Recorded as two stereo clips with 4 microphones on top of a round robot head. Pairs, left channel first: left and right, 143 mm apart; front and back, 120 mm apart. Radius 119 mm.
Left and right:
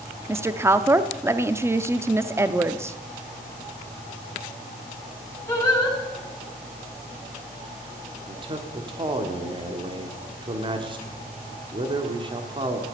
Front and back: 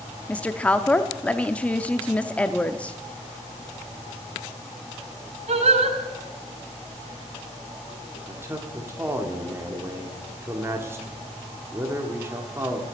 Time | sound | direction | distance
0.3 | a woman speaking | 60° right | 0.7 m
5.5 | singing | 165° left | 3.5 m
8.3 | a man speaking | 120° right | 1.5 m